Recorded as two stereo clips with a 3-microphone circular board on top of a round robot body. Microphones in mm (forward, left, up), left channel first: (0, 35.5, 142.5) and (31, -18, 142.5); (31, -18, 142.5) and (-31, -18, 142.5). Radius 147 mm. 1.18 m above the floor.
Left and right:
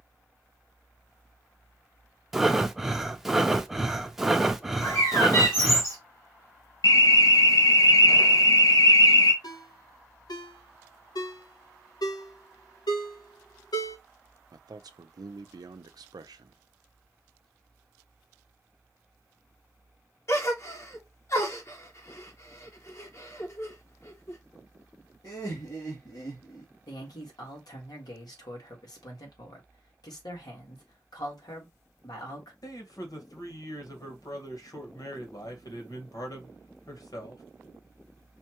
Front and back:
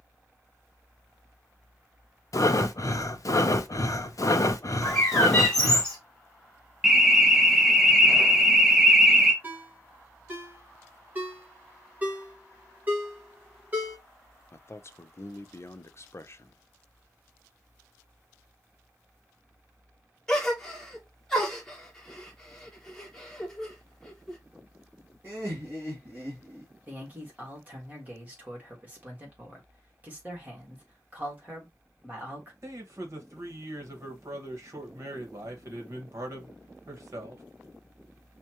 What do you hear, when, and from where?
2.3 s breathing: 25° left, 0.7 m
4.8 s a bird: 85° left, 1.2 m
6.8 s an alarm: 95° left, 0.5 m
9.4 s a ringtone: 115° left, 0.6 m
14.5 s a man speaking: 45° right, 0.5 m
20.3 s a gasp: 85° left, 1.2 m
25.2 s laughter: 125° left, 2.5 m
26.9 s a man speaking: 115° left, 1.6 m
32.6 s a man speaking: 140° left, 1.3 m